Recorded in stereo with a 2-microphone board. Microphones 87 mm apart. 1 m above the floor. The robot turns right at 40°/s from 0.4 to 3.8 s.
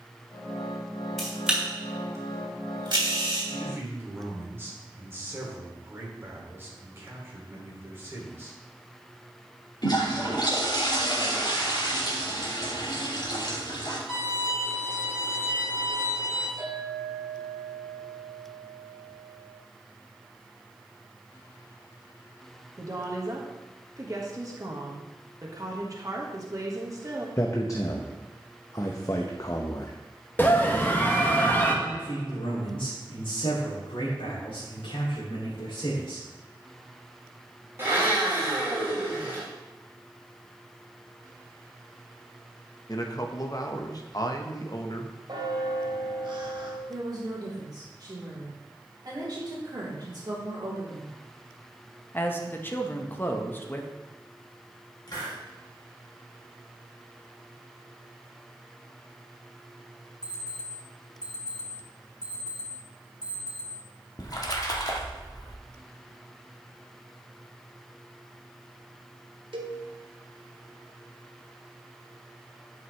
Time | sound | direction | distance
1.2 | a camera shutter | centre (ahead or behind) | 3.5 m
3.5 | a man speaking | 40° right (ahead or behind) | 2.5 m
9.8 | a toilet flushing | 55° left (ahead or behind) | 3 m
14.1 | a violin | 5° right (ahead or behind) | 3.5 m
16.6 | a clink | 35° right (ahead or behind) | 4.5 m
22.8 | a woman speaking | 40° right (ahead or behind) | 1.4 m
27.4 | a man speaking | 40° left (ahead or behind) | 0.7 m
30.4 | a scream | 25° left (ahead or behind) | 1.4 m
31.9 | a man speaking | 85° left | 2.5 m
37.8 | a blender | 30° right (ahead or behind) | 4 m
42.9 | a man speaking | 45° left (ahead or behind) | 1.1 m
45.3 | a bell | 60° right (ahead or behind) | 1.5 m
46.9 | a woman speaking | 50° right (ahead or behind) | 3 m
52.1 | a man speaking | 25° left (ahead or behind) | 1.0 m
55.1 | a hiss | 50° left (ahead or behind) | 2 m
60.2 | an alarm clock | 45° left (ahead or behind) | 3 m
64.2 | a splash | 45° left (ahead or behind) | 1.4 m
69.5 | a cowbell | 75° right (ahead or behind) | 1.0 m